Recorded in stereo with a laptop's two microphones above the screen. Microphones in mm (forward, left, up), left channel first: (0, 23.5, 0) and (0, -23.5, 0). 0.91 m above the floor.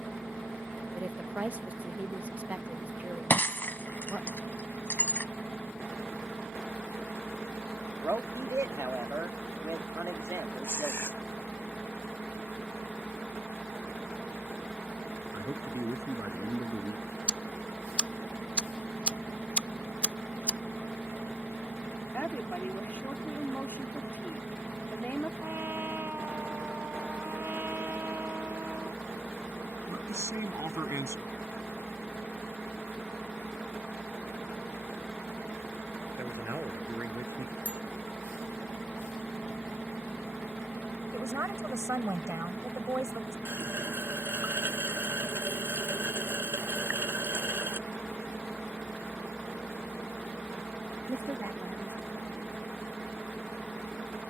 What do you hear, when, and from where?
0.9 s a woman speaking: 35° right (ahead or behind)
3.3 s breaking glass: 45° left (ahead or behind)
8.0 s a man speaking: 75° right (ahead or behind)
10.6 s tearing paper: 55° left (ahead or behind)
15.3 s a man speaking: 65° right (ahead or behind)
17.3 s ticking: 30° left (ahead or behind)
22.1 s a woman speaking: 45° left (ahead or behind)
25.4 s a trumpet: 50° right (ahead or behind)
29.9 s a man speaking: 80° right
36.2 s a man speaking: 60° right (ahead or behind)
37.6 s a bicycle bell: 45° right (ahead or behind)
41.1 s a woman speaking: 75° right (ahead or behind)
43.5 s a running tap: 55° right (ahead or behind)
51.1 s a woman speaking: 60° right (ahead or behind)